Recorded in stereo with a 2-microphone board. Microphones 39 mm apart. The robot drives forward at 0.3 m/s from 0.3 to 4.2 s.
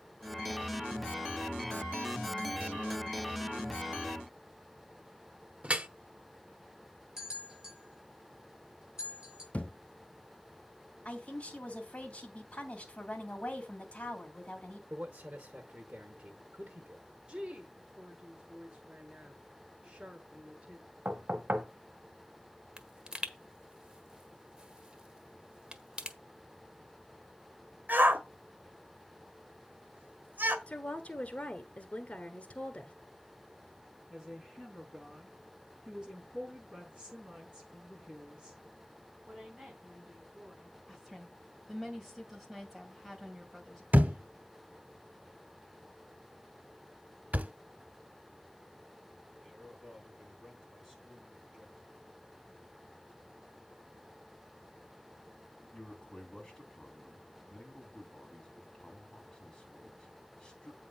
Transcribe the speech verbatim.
I think she was afraid she'd be punished for running away from the tower without any... But what satisfactory guarantee could he give? Gee! Thornton's voice rang out, sharp and intense. Sir Walter was right, as Blinkiron has told us. As a hammer god, he was employed by the Semites from the hills. What I meant when you were a boy. Athrun, the many sleepless nights I've had on your brother's grave. Iroquois rushed upon them, mangled their bodies with tomahawks and swords, stripped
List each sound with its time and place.
5.6 s dripping: 35° right (ahead or behind), 0.8 m
7.2 s a bell: 15° right (ahead or behind), 5.5 m
9.5 s a thud: 35° left (ahead or behind), 1.1 m
11.1 s a man speaking: 35° left (ahead or behind), 2.5 m
14.9 s a man speaking: 40° right (ahead or behind), 1.2 m
17.3 s a woman speaking: 25° right (ahead or behind), 1.5 m
21.1 s knocking: 50° right (ahead or behind), 1.8 m
22.8 s a pop: 25° right (ahead or behind), 1.2 m
27.9 s a shout: 55° right (ahead or behind), 1.8 m
30.7 s a woman speaking: 35° left (ahead or behind), 1.5 m
34.1 s a woman speaking: 20° right (ahead or behind), 7.5 m
39.3 s a woman speaking: 25° right (ahead or behind), 4.5 m
40.9 s a woman speaking: 5° right (ahead or behind), 3 m
43.9 s a thud: 45° right (ahead or behind), 0.5 m
49.4 s a man speaking: 5° right (ahead or behind), 7.5 m
55.6 s a man speaking: 15° left (ahead or behind), 4 m